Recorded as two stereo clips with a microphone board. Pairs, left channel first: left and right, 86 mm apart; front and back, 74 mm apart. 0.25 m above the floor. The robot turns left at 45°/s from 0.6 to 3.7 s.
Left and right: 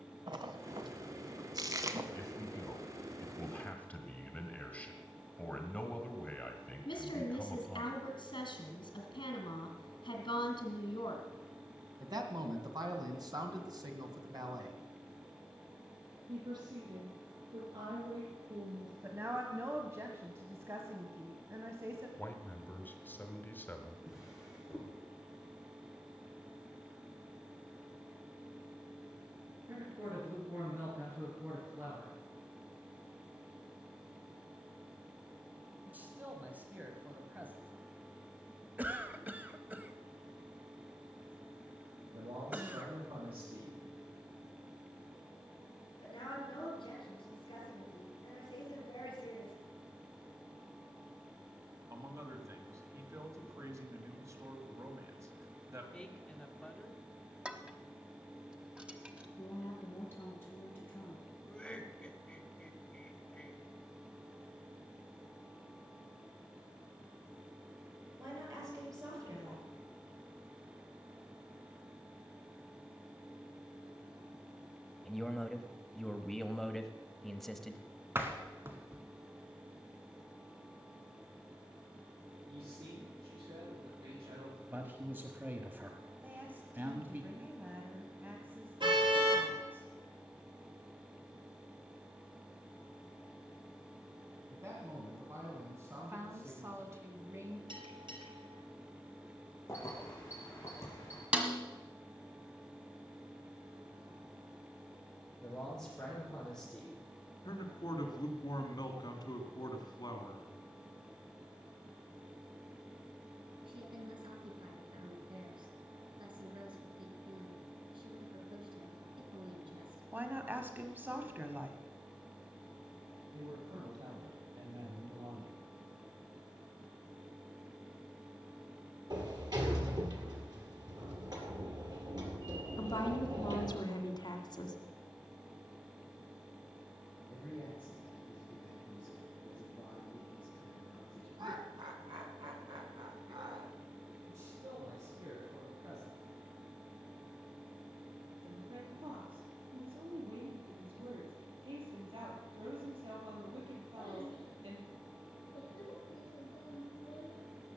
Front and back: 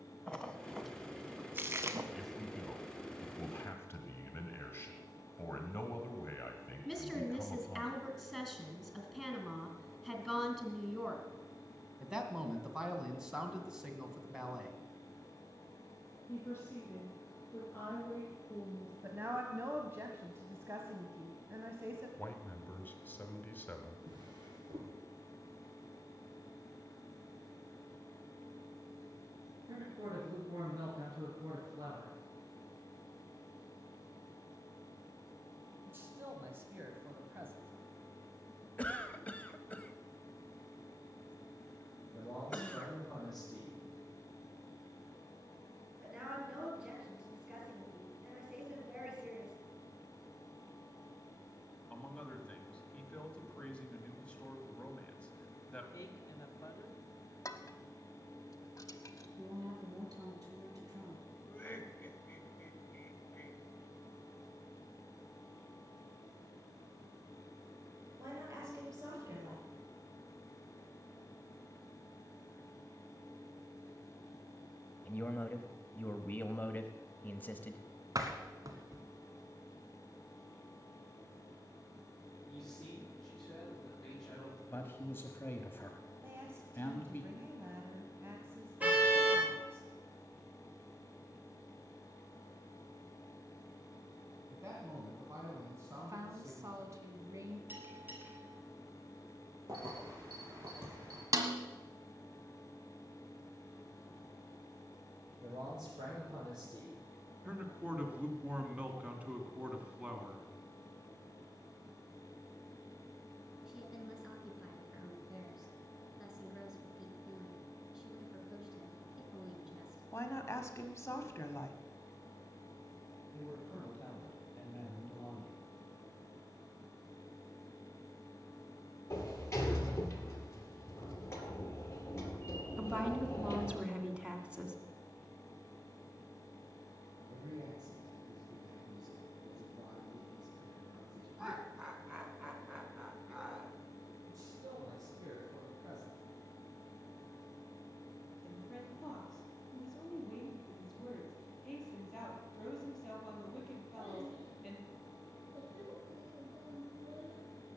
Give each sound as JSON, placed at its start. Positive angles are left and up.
{"t": 0.3, "sound": "a splash", "azimuth_deg": -80, "distance_m": 0.9}
{"t": 2.1, "sound": "a man speaking", "azimuth_deg": 100, "distance_m": 1.6}
{"t": 6.8, "sound": "a woman speaking", "azimuth_deg": 95, "distance_m": 2.5}
{"t": 12.0, "sound": "a man speaking", "azimuth_deg": -105, "distance_m": 2.0}
{"t": 16.3, "sound": "a woman speaking", "azimuth_deg": -60, "distance_m": 7.0}
{"t": 19.0, "sound": "a woman speaking", "azimuth_deg": -140, "distance_m": 1.3}
{"t": 22.2, "sound": "a man speaking", "azimuth_deg": 40, "distance_m": 1.4}
{"t": 24.1, "sound": "a drawer", "azimuth_deg": -175, "distance_m": 4.0}
{"t": 29.7, "sound": "a man speaking", "azimuth_deg": -150, "distance_m": 4.0}
{"t": 35.9, "sound": "a man speaking", "azimuth_deg": -150, "distance_m": 1.8}
{"t": 38.8, "sound": "a cough", "azimuth_deg": -45, "distance_m": 1.0}
{"t": 42.1, "sound": "a man speaking", "azimuth_deg": -90, "distance_m": 9.5}
{"t": 46.0, "sound": "a woman speaking", "azimuth_deg": 105, "distance_m": 6.0}
{"t": 51.9, "sound": "a man speaking", "azimuth_deg": -65, "distance_m": 1.8}
{"t": 55.9, "sound": "a woman speaking", "azimuth_deg": 5, "distance_m": 1.2}
{"t": 57.5, "sound": "dishes clattering", "azimuth_deg": -15, "distance_m": 1.0}
{"t": 59.4, "sound": "a woman speaking", "azimuth_deg": 155, "distance_m": 5.0}
{"t": 61.5, "sound": "laughter", "azimuth_deg": 25, "distance_m": 1.3}
{"t": 68.2, "sound": "a woman speaking", "azimuth_deg": -140, "distance_m": 6.5}
{"t": 75.0, "sound": "a man speaking", "azimuth_deg": 10, "distance_m": 1.0}
{"t": 78.2, "sound": "a door slam", "azimuth_deg": -150, "distance_m": 1.5}
{"t": 82.5, "sound": "a man speaking", "azimuth_deg": -80, "distance_m": 8.0}
{"t": 84.7, "sound": "a man speaking", "azimuth_deg": -40, "distance_m": 1.3}
{"t": 86.2, "sound": "a woman speaking", "azimuth_deg": -150, "distance_m": 1.5}
{"t": 88.8, "sound": "a car horn", "azimuth_deg": -110, "distance_m": 3.0}
{"t": 94.5, "sound": "a man speaking", "azimuth_deg": -140, "distance_m": 2.5}
{"t": 95.9, "sound": "a woman speaking", "azimuth_deg": -145, "distance_m": 2.5}
{"t": 97.7, "sound": "a bell", "azimuth_deg": -115, "distance_m": 1.7}
{"t": 99.7, "sound": "keys jangling", "azimuth_deg": 145, "distance_m": 4.5}
{"t": 101.3, "sound": "a snare drum", "azimuth_deg": -165, "distance_m": 1.5}
{"t": 105.4, "sound": "a man speaking", "azimuth_deg": 170, "distance_m": 7.0}
{"t": 107.5, "sound": "a man speaking", "azimuth_deg": 110, "distance_m": 2.0}
{"t": 113.6, "sound": "a woman speaking", "azimuth_deg": -100, "distance_m": 3.5}
{"t": 120.1, "sound": "a woman speaking", "azimuth_deg": -30, "distance_m": 1.4}
{"t": 123.3, "sound": "a man speaking", "azimuth_deg": -65, "distance_m": 6.5}
{"t": 129.1, "sound": "a sliding door", "azimuth_deg": -55, "distance_m": 2.0}
{"t": 132.8, "sound": "a woman speaking", "azimuth_deg": 105, "distance_m": 1.9}
{"t": 137.3, "sound": "a man speaking", "azimuth_deg": 160, "distance_m": 5.0}
{"t": 141.4, "sound": "laughter", "azimuth_deg": -105, "distance_m": 2.0}
{"t": 144.3, "sound": "a man speaking", "azimuth_deg": -140, "distance_m": 3.5}
{"t": 148.4, "sound": "a woman speaking", "azimuth_deg": -85, "distance_m": 6.0}
{"t": 154.0, "sound": "a child speaking", "azimuth_deg": 135, "distance_m": 4.0}